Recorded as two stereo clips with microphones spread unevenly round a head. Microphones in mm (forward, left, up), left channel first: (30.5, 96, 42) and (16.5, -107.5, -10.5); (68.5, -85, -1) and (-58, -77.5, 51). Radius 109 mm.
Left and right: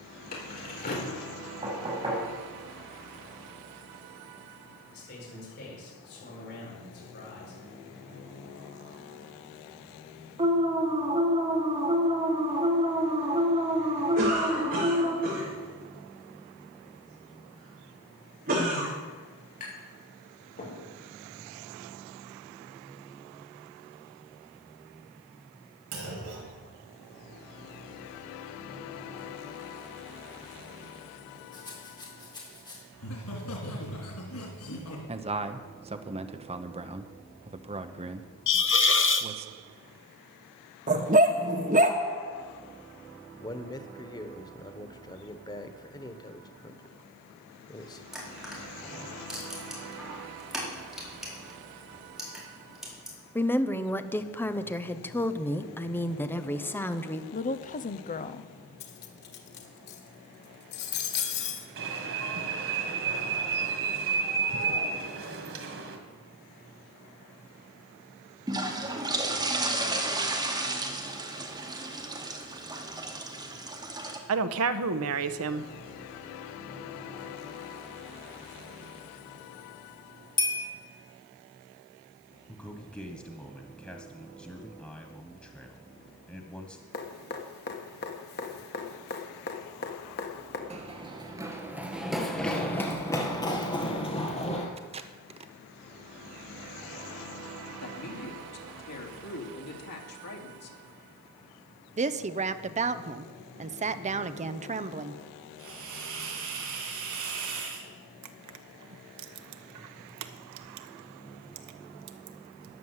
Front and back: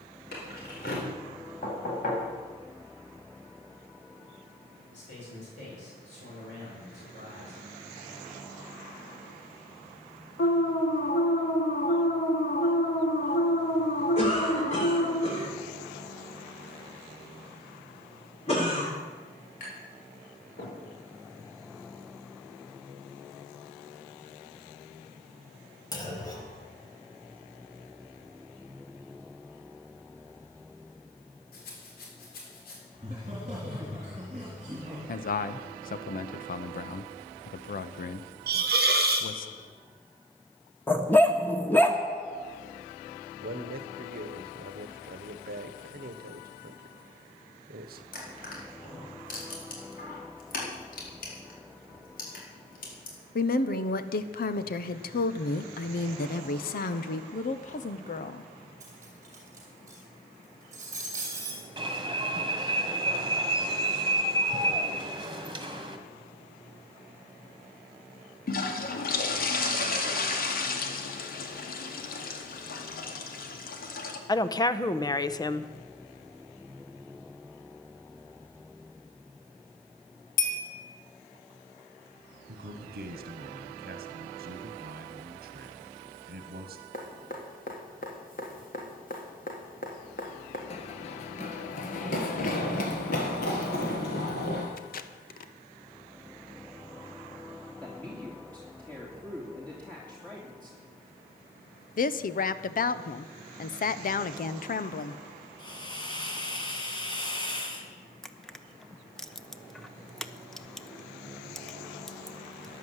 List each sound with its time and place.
0.3 s keys jangling: 40° left, 4 m
1.6 s knocking: 25° right, 6.5 m
4.9 s a man speaking: 45° left, 7.5 m
10.4 s an alarm: 25° right, 2 m
14.2 s a cough: 40° right, 6.5 m
19.6 s tapping: 35° left, 6 m
25.9 s a clunk: 70° right, 5 m
31.5 s a rattle: 15° left, 4 m
32.9 s laughter: 110° left, 3 m
35.1 s a man speaking: 25° right, 1.1 m
38.5 s a hiss: 130° left, 0.6 m
40.9 s a dog barking: 125° right, 1.2 m
43.4 s a man speaking: 160° left, 1.0 m
48.1 s crushing: 5° right, 4.5 m
53.4 s a woman speaking: 5° left, 0.9 m
57.3 s a woman speaking: 30° left, 0.8 m
58.8 s cutlery clinking: 115° left, 1.8 m
61.8 s an alarm: 120° right, 2 m
68.5 s a toilet flushing: 15° right, 2.0 m
74.3 s a woman speaking: 75° right, 0.9 m
80.4 s a bell: 15° left, 2.5 m
82.5 s a man speaking: 170° left, 1.1 m
86.9 s dripping: 60° left, 1.6 m
90.7 s running footsteps: 40° right, 1.7 m; by 94.7 s 45° left, 2.5 m
94.8 s tape being pulled: 25° right, 1.0 m
97.8 s a man speaking: 85° left, 2.5 m
102.0 s a woman speaking: 30° right, 0.8 m
105.6 s a hiss: 70° right, 3 m
108.2 s crushing: 95° right, 1.0 m